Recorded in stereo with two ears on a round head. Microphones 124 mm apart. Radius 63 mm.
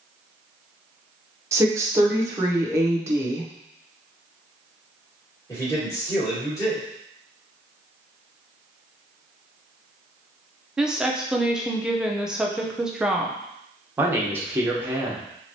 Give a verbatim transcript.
six thirty-three A D. If he didn't steal it, who did? This explanation given, the subject was dropped. My name is Peter Pan.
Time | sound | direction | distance
1.5 | a woman speaking | 20° right (ahead or behind) | 0.7 m
5.5 | a man speaking | 25° left (ahead or behind) | 2.5 m
10.8 | a woman speaking | 5° right (ahead or behind) | 0.5 m
14.0 | a man speaking | 15° right (ahead or behind) | 1.0 m